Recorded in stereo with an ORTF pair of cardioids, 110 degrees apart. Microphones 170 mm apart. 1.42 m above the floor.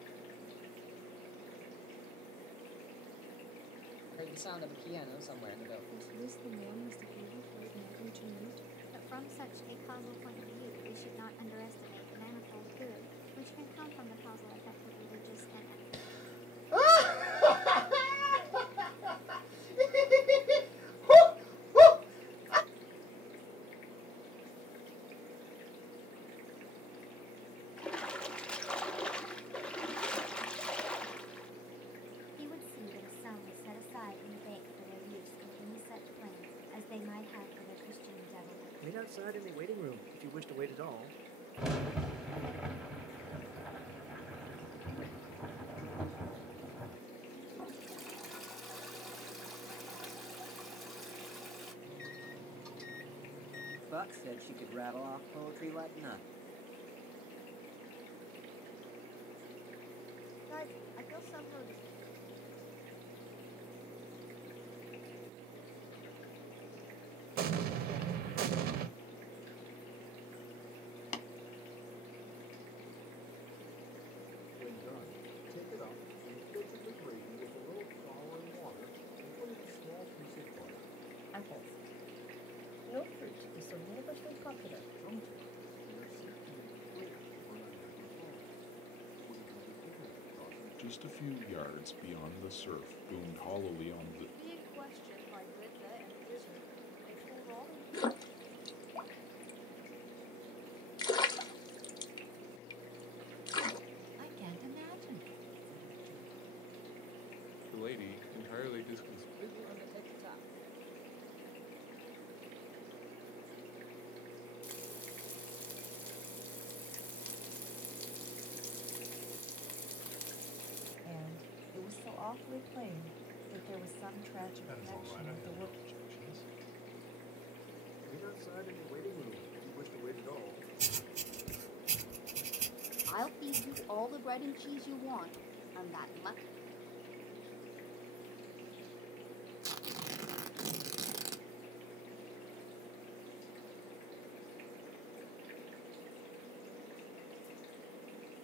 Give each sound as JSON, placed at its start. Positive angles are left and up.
{"t": 4.1, "sound": "a man speaking", "azimuth_deg": 30, "distance_m": 0.8}
{"t": 5.9, "sound": "a woman speaking", "azimuth_deg": -35, "distance_m": 0.7}
{"t": 8.9, "sound": "a woman speaking", "azimuth_deg": 15, "distance_m": 0.7}
{"t": 15.9, "sound": "laughter", "azimuth_deg": 5, "distance_m": 0.9}
{"t": 27.8, "sound": "a splash", "azimuth_deg": 5, "distance_m": 0.5}
{"t": 32.4, "sound": "a woman speaking", "azimuth_deg": 10, "distance_m": 1.0}
{"t": 38.8, "sound": "a man speaking", "azimuth_deg": -70, "distance_m": 0.5}
{"t": 41.6, "sound": "a crack", "azimuth_deg": -5, "distance_m": 0.8}
{"t": 47.3, "sound": "a toilet flushing", "azimuth_deg": 0, "distance_m": 0.9}
{"t": 51.8, "sound": "a microwave", "azimuth_deg": 5, "distance_m": 1.0}
{"t": 53.9, "sound": "a man speaking", "azimuth_deg": -15, "distance_m": 0.8}
{"t": 60.5, "sound": "a woman speaking", "azimuth_deg": 15, "distance_m": 0.8}
{"t": 67.4, "sound": "an explosion", "azimuth_deg": -65, "distance_m": 0.6}
{"t": 71.1, "sound": "tapping", "azimuth_deg": 45, "distance_m": 0.8}
{"t": 74.6, "sound": "a man speaking", "azimuth_deg": 15, "distance_m": 0.7}
{"t": 81.3, "sound": "a woman speaking", "azimuth_deg": 10, "distance_m": 0.9}
{"t": 85.0, "sound": "a man speaking", "azimuth_deg": 30, "distance_m": 0.5}
{"t": 90.8, "sound": "a man speaking", "azimuth_deg": 45, "distance_m": 0.6}
{"t": 94.4, "sound": "a woman speaking", "azimuth_deg": 0, "distance_m": 1.0}
{"t": 97.9, "sound": "a splash", "azimuth_deg": 25, "distance_m": 0.7}
{"t": 104.2, "sound": "a woman speaking", "azimuth_deg": -55, "distance_m": 0.7}
{"t": 107.7, "sound": "a man speaking", "azimuth_deg": 65, "distance_m": 0.7}
{"t": 109.4, "sound": "a man speaking", "azimuth_deg": -30, "distance_m": 0.6}
{"t": 114.6, "sound": "frying", "azimuth_deg": 10, "distance_m": 1.0}
{"t": 121.0, "sound": "a woman speaking", "azimuth_deg": 5, "distance_m": 0.9}
{"t": 124.7, "sound": "a man speaking", "azimuth_deg": 5, "distance_m": 1.0}
{"t": 128.1, "sound": "a man speaking", "azimuth_deg": 25, "distance_m": 0.7}
{"t": 130.8, "sound": "writing", "azimuth_deg": -45, "distance_m": 0.7}
{"t": 133.1, "sound": "a woman speaking", "azimuth_deg": 25, "distance_m": 0.6}
{"t": 135.3, "sound": "a cupboard door", "azimuth_deg": -40, "distance_m": 0.7}
{"t": 139.6, "sound": "tearing paper", "azimuth_deg": -20, "distance_m": 0.5}